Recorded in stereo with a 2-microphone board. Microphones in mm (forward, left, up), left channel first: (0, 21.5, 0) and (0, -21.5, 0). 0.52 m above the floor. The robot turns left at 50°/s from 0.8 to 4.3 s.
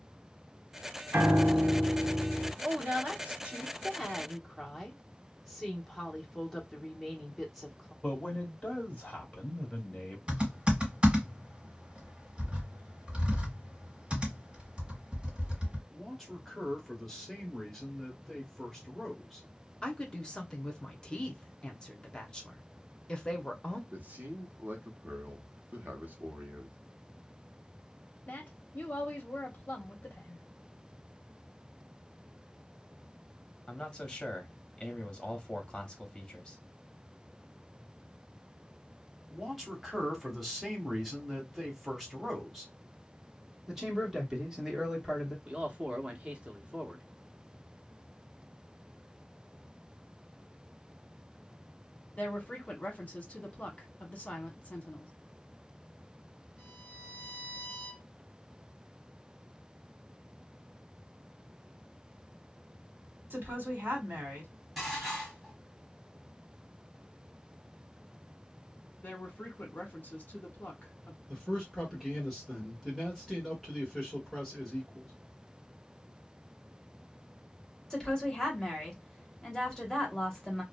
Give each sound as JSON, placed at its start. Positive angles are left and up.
{"t": 1.1, "sound": "a piano", "azimuth_deg": -60, "distance_m": 0.6}
{"t": 2.6, "sound": "a woman speaking", "azimuth_deg": -100, "distance_m": 0.9}
{"t": 8.0, "sound": "a man speaking", "side_deg": 20, "distance_m": 1.6}
{"t": 10.3, "sound": "typing on a keyboard", "side_deg": -25, "distance_m": 1.3}
{"t": 15.9, "sound": "a man speaking", "side_deg": 10, "distance_m": 1.4}
{"t": 19.8, "sound": "a woman speaking", "side_deg": 20, "distance_m": 0.8}
{"t": 23.9, "sound": "a man speaking", "side_deg": -45, "distance_m": 0.9}
{"t": 28.3, "sound": "a woman speaking", "side_deg": 30, "distance_m": 0.8}
{"t": 33.7, "sound": "a man speaking", "side_deg": 15, "distance_m": 0.8}
{"t": 39.3, "sound": "a man speaking", "side_deg": 0, "distance_m": 1.1}
{"t": 43.7, "sound": "a man speaking", "side_deg": -10, "distance_m": 1.2}
{"t": 45.5, "sound": "a man speaking", "side_deg": -25, "distance_m": 0.7}
{"t": 52.2, "sound": "a woman speaking", "side_deg": 35, "distance_m": 1.0}
{"t": 56.6, "sound": "a violin", "side_deg": 15, "distance_m": 1.7}
{"t": 63.3, "sound": "a woman speaking", "side_deg": -50, "distance_m": 1.4}
{"t": 64.8, "sound": "dishes clattering", "side_deg": 0, "distance_m": 1.6}
{"t": 69.0, "sound": "a woman speaking", "side_deg": 40, "distance_m": 1.2}
{"t": 71.3, "sound": "a man speaking", "side_deg": 5, "distance_m": 1.3}
{"t": 77.9, "sound": "a woman speaking", "side_deg": 10, "distance_m": 1.2}